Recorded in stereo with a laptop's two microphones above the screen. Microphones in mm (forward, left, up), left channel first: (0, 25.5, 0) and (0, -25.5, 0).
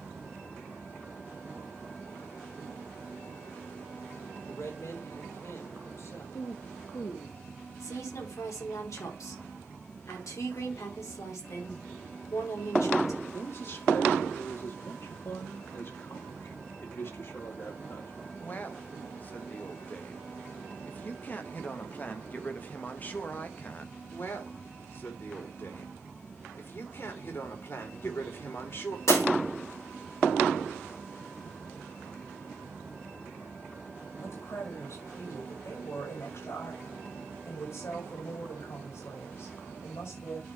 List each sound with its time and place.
4.5 s a man speaking: 60° left (ahead or behind), 5 m
6.3 s a woman speaking: 65° left (ahead or behind), 1.4 m
7.8 s a woman speaking: 85° left, 3 m
13.3 s a man speaking: 55° left (ahead or behind), 3 m
18.4 s a man speaking: 35° left (ahead or behind), 1.1 m
24.1 s a man speaking: 50° left (ahead or behind), 3 m
29.1 s breaking glass: 80° left, 7.5 m
34.2 s a woman speaking: 70° left (ahead or behind), 7 m